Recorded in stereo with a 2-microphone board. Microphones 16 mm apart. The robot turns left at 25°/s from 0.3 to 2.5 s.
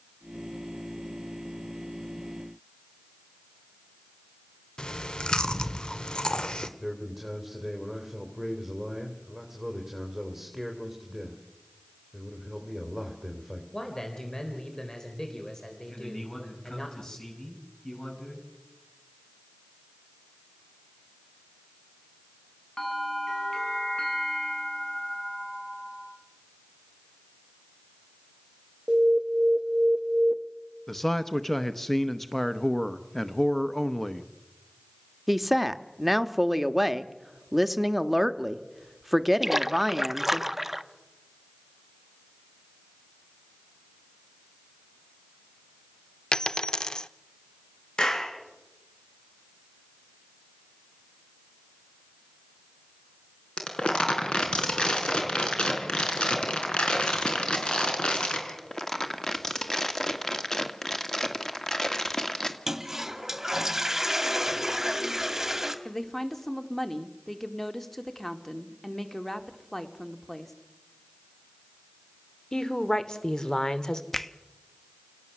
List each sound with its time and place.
4.8 s chewing: 55° left (ahead or behind), 1.7 m
6.8 s a man speaking: 10° right (ahead or behind), 3 m
13.7 s a man speaking: 35° left (ahead or behind), 4 m
15.9 s a man speaking: 30° left (ahead or behind), 9.5 m
22.8 s a bell: 55° left (ahead or behind), 7 m
28.9 s an alarm: 65° right (ahead or behind), 0.7 m
30.9 s a man speaking: 15° left (ahead or behind), 0.9 m
35.3 s a woman speaking: 5° right (ahead or behind), 1.1 m
39.4 s a splash: 15° right (ahead or behind), 0.7 m
46.3 s a dropped coin: 55° left (ahead or behind), 0.6 m
48.0 s a clap: 60° left (ahead or behind), 8.5 m
53.6 s crumpling: 80° left, 4.5 m
58.5 s crumpling: 30° left (ahead or behind), 2 m
62.7 s a toilet flushing: 25° right (ahead or behind), 2 m
65.8 s a woman speaking: 15° left (ahead or behind), 2.5 m
72.5 s a woman speaking: 40° left (ahead or behind), 2 m
74.1 s a finger snap: 15° left (ahead or behind), 0.9 m